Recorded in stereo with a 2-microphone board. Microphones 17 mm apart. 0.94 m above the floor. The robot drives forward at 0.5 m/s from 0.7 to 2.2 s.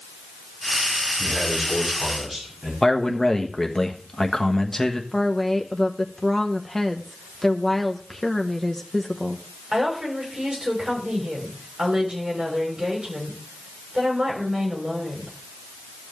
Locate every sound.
1.2 s a man speaking: 25° right (ahead or behind), 6 m; by 2.7 s 20° right (ahead or behind), 6.5 m
2.8 s a man speaking: 30° left (ahead or behind), 1.1 m
5.1 s a woman speaking: 20° left (ahead or behind), 0.8 m
9.7 s a woman speaking: 80° right, 4.5 m